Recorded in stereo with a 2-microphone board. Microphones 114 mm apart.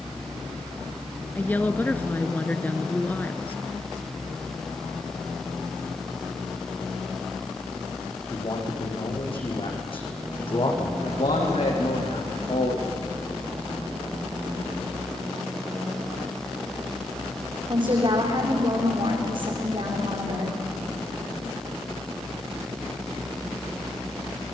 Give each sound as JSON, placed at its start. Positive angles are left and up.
{"t": 1.4, "sound": "a woman speaking", "side_deg": 15, "distance_m": 1.1}
{"t": 8.3, "sound": "a man speaking", "side_deg": 50, "distance_m": 5.0}
{"t": 11.0, "sound": "a man speaking", "side_deg": 75, "distance_m": 7.5}
{"t": 17.7, "sound": "a woman speaking", "side_deg": -45, "distance_m": 7.0}